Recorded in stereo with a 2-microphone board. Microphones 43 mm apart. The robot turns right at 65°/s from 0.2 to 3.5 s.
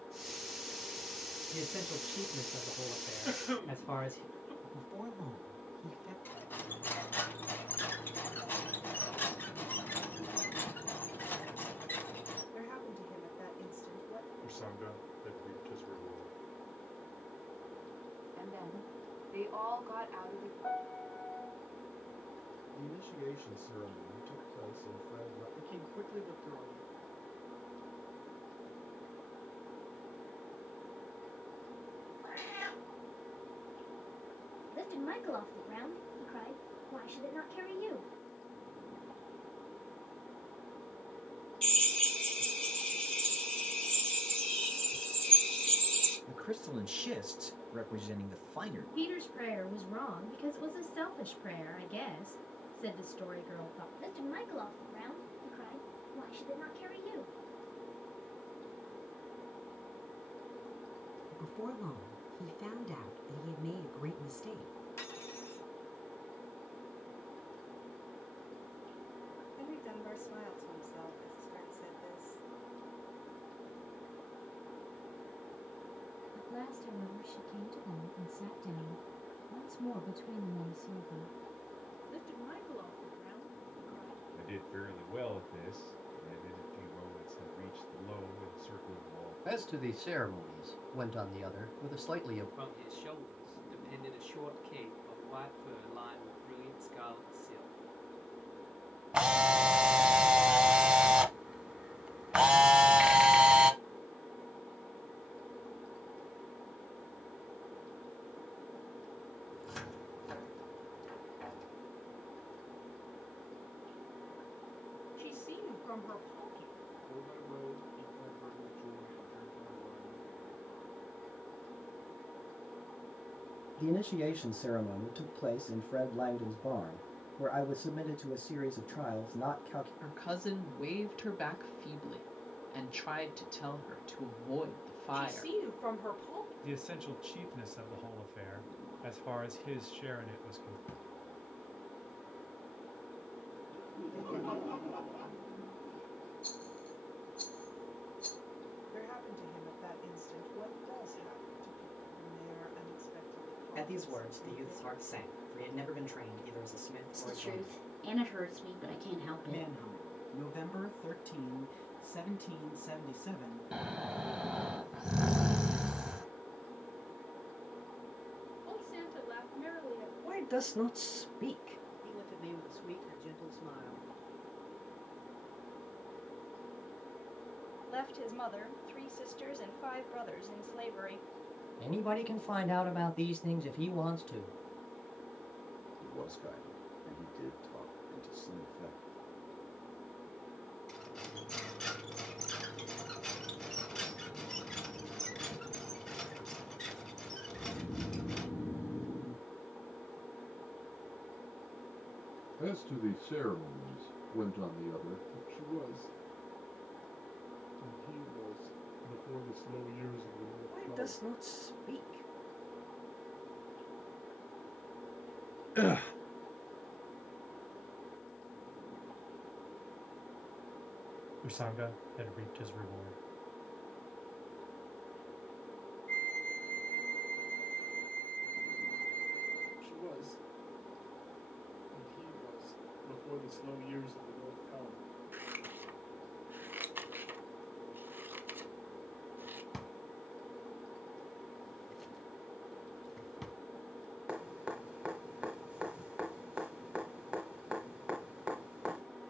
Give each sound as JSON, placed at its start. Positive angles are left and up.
{"t": 1.5, "sound": "a man speaking", "azimuth_deg": -55, "distance_m": 1.9}
{"t": 3.2, "sound": "a cough", "side_deg": 0, "distance_m": 2.5}
{"t": 4.6, "sound": "a woman speaking", "side_deg": -20, "distance_m": 1.1}
{"t": 6.2, "sound": "cutlery clinking", "side_deg": 50, "distance_m": 0.9}
{"t": 12.5, "sound": "a woman speaking", "side_deg": 50, "distance_m": 3.5}
{"t": 14.4, "sound": "a man speaking", "side_deg": 25, "distance_m": 4.0}
{"t": 18.4, "sound": "a woman speaking", "side_deg": -40, "distance_m": 1.9}
{"t": 20.6, "sound": "a piano", "side_deg": 40, "distance_m": 1.0}
{"t": 22.8, "sound": "a man speaking", "side_deg": 55, "distance_m": 3.0}
{"t": 25.6, "sound": "a man speaking", "side_deg": -40, "distance_m": 1.7}
{"t": 32.2, "sound": "a cat meowing", "side_deg": 65, "distance_m": 1.7}
{"t": 34.7, "sound": "a woman speaking", "side_deg": 55, "distance_m": 3.5}
{"t": 41.6, "sound": "a drill", "side_deg": 20, "distance_m": 2.5}
{"t": 46.3, "sound": "a man speaking", "side_deg": -20, "distance_m": 1.1}
{"t": 49.0, "sound": "a woman speaking", "side_deg": 30, "distance_m": 2.5}
{"t": 54.0, "sound": "a woman speaking", "side_deg": 30, "distance_m": 3.0}
{"t": 61.3, "sound": "a woman speaking", "side_deg": 5, "distance_m": 2.0}
{"t": 65.0, "sound": "cutlery clinking", "side_deg": 75, "distance_m": 2.5}
{"t": 69.6, "sound": "a woman speaking", "side_deg": 55, "distance_m": 4.0}
{"t": 76.3, "sound": "a woman speaking", "side_deg": 15, "distance_m": 3.5}
{"t": 82.0, "sound": "a woman speaking", "side_deg": 30, "distance_m": 3.0}
{"t": 84.3, "sound": "a man speaking", "side_deg": 15, "distance_m": 1.1}
{"t": 89.5, "sound": "a man speaking", "side_deg": -5, "distance_m": 1.3}
{"t": 92.6, "sound": "a man speaking", "side_deg": -15, "distance_m": 1.8}
{"t": 99.1, "sound": "a camera shutter", "side_deg": -20, "distance_m": 0.8}
{"t": 109.5, "sound": "a cupboard door", "side_deg": 0, "distance_m": 1.0}
{"t": 115.2, "sound": "a woman speaking", "side_deg": 65, "distance_m": 2.0}
{"t": 117.0, "sound": "a man speaking", "side_deg": 40, "distance_m": 2.0}
{"t": 123.8, "sound": "a man speaking", "side_deg": 30, "distance_m": 1.4}
{"t": 130.0, "sound": "a woman speaking", "side_deg": 20, "distance_m": 1.5}
{"t": 135.1, "sound": "a woman speaking", "side_deg": 35, "distance_m": 4.0}
{"t": 136.6, "sound": "a man speaking", "side_deg": -20, "distance_m": 1.0}
{"t": 140.9, "sound": "a drawer", "side_deg": 55, "distance_m": 0.9}
{"t": 143.7, "sound": "laughter", "side_deg": 45, "distance_m": 3.5}
{"t": 146.4, "sound": "a rattle", "side_deg": 25, "distance_m": 1.2}
{"t": 148.9, "sound": "a woman speaking", "side_deg": 55, "distance_m": 3.5}
{"t": 153.8, "sound": "a man speaking", "side_deg": 55, "distance_m": 3.5}
{"t": 157.1, "sound": "a woman speaking", "side_deg": 10, "distance_m": 2.0}
{"t": 159.5, "sound": "a man speaking", "side_deg": 40, "distance_m": 1.3}
{"t": 163.7, "sound": "snoring", "side_deg": -20, "distance_m": 0.8}
{"t": 168.7, "sound": "a woman speaking", "side_deg": 25, "distance_m": 3.5}
{"t": 170.2, "sound": "a woman speaking", "side_deg": 15, "distance_m": 1.9}
{"t": 172.0, "sound": "a man speaking", "side_deg": 25, "distance_m": 3.0}
{"t": 177.9, "sound": "a woman speaking", "side_deg": 25, "distance_m": 1.0}
{"t": 181.8, "sound": "a man speaking", "side_deg": 25, "distance_m": 1.5}
{"t": 186.0, "sound": "a man speaking", "side_deg": 30, "distance_m": 3.0}
{"t": 190.9, "sound": "cutlery clinking", "side_deg": 15, "distance_m": 1.9}
{"t": 197.5, "sound": "snoring", "side_deg": 80, "distance_m": 2.0}
{"t": 202.6, "sound": "a man speaking", "side_deg": 40, "distance_m": 2.0}
{"t": 205.5, "sound": "a man speaking", "side_deg": 35, "distance_m": 1.8}
{"t": 210.7, "sound": "a woman speaking", "side_deg": 5, "distance_m": 2.0}
{"t": 215.8, "sound": "a gasp", "side_deg": 45, "distance_m": 0.5}
{"t": 221.4, "sound": "a man speaking", "side_deg": -30, "distance_m": 1.3}
{"t": 226.1, "sound": "a flute", "side_deg": 45, "distance_m": 1.3}
{"t": 229.8, "sound": "a man speaking", "side_deg": 15, "distance_m": 1.8}
{"t": 235.3, "sound": "scissors", "side_deg": -55, "distance_m": 0.5}
{"t": 239.7, "sound": "a drawer", "side_deg": 0, "distance_m": 0.6}
{"t": 244.3, "sound": "dripping", "side_deg": -25, "distance_m": 1.3}